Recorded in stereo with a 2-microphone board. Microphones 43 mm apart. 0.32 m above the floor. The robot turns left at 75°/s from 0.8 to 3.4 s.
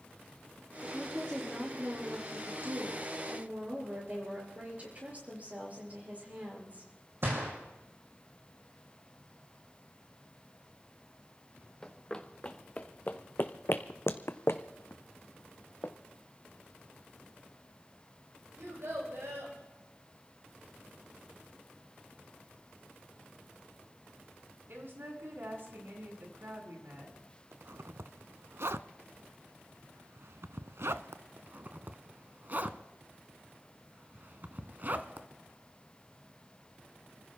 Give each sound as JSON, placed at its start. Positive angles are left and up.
{"t": 0.8, "sound": "a woman speaking", "azimuth_deg": 50, "distance_m": 5.5}
{"t": 7.2, "sound": "a gunshot", "side_deg": -60, "distance_m": 6.0}
{"t": 11.8, "sound": "running footsteps", "side_deg": 15, "distance_m": 1.3}
{"t": 18.6, "sound": "a child speaking", "side_deg": -75, "distance_m": 10.0}
{"t": 24.7, "sound": "a woman speaking", "side_deg": -60, "distance_m": 4.0}
{"t": 27.5, "sound": "a zipper", "side_deg": -80, "distance_m": 0.5}
{"t": 31.4, "sound": "a zipper", "side_deg": -45, "distance_m": 0.8}